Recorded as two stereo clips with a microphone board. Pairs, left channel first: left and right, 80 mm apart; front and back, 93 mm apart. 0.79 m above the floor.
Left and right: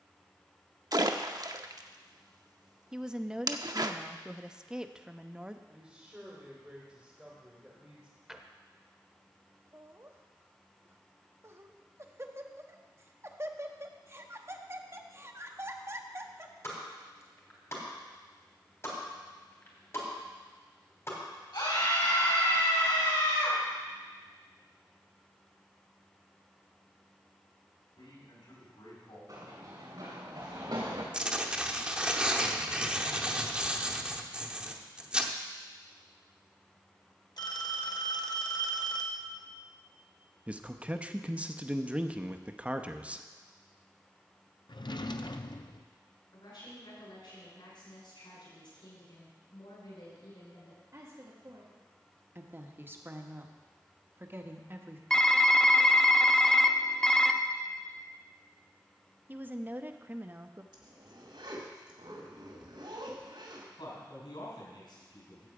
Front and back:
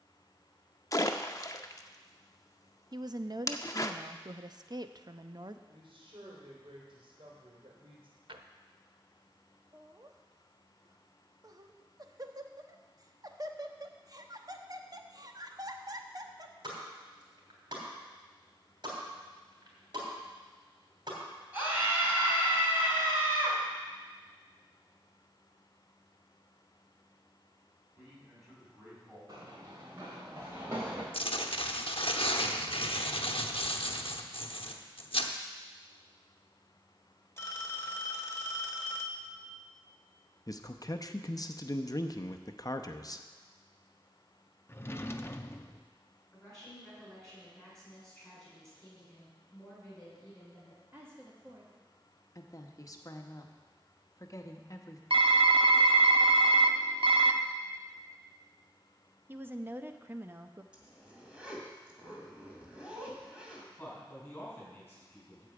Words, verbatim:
He was a noted criminal who had escaped from a northern. It's surely a great discovery that leads. We enter the Great Hall. His coquetry consisted in drinking with the Carters. A rushing recollection of Maxine's tragedies came to him, more vivid even than the. As for the fourth. At that he sprang up, forgetting everything. He was a noted criminal who. But what he often makes his people do.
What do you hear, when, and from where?
0.9 s a splash: 50° right, 0.6 m
2.9 s a woman speaking: 165° right, 0.6 m
5.7 s a woman speaking: 165° right, 3 m
8.3 s a drawer: 175° right, 0.8 m
9.7 s laughter: 140° right, 1.0 m
16.6 s a pop: 145° left, 3 m
21.5 s a scream: 110° left, 4.5 m
28.0 s a man speaking: 90° left, 6.5 m
29.3 s running footsteps: 135° right, 4.5 m; by 31.0 s 115° right, 3.5 m
31.1 s tearing paper: 10° right, 0.9 m
37.4 s a phone ringing: 60° left, 1.1 m
40.5 s a man speaking: 25° right, 0.7 m
44.7 s a drawer: 65° left, 0.5 m
46.3 s a woman speaking: 85° left, 6.5 m
50.9 s a woman speaking: 125° right, 1.6 m
52.4 s a woman speaking: 35° right, 1.0 m
55.1 s typing on a keyboard: 170° left, 0.7 m
59.3 s a woman speaking: 135° right, 0.6 m
60.7 s a zipper: 100° right, 2 m
63.8 s a man speaking: 75° left, 5.5 m